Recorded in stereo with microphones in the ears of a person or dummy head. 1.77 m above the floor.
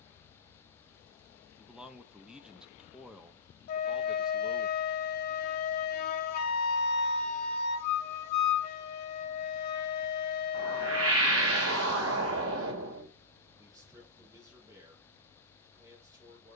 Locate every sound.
1.6 s a man speaking: 5° right (ahead or behind), 1.0 m
3.7 s a flute: 55° left (ahead or behind), 0.8 m
10.5 s a whoosh: 75° right (ahead or behind), 2 m
13.6 s a man speaking: 15° right (ahead or behind), 3.5 m